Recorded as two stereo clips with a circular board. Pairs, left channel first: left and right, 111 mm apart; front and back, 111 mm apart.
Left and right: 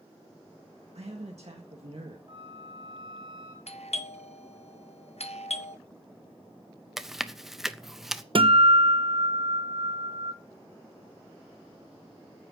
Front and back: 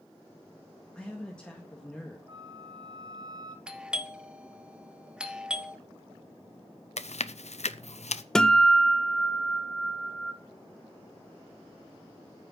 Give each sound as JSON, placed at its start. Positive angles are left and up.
{"t": 0.9, "sound": "a man speaking", "azimuth_deg": -80, "distance_m": 1.6}
{"t": 2.3, "sound": "a flute", "azimuth_deg": -130, "distance_m": 1.5}
{"t": 3.7, "sound": "a doorbell", "azimuth_deg": 100, "distance_m": 1.2}
{"t": 7.0, "sound": "chewing", "azimuth_deg": -5, "distance_m": 0.6}
{"t": 8.3, "sound": "a guitar", "azimuth_deg": -85, "distance_m": 0.8}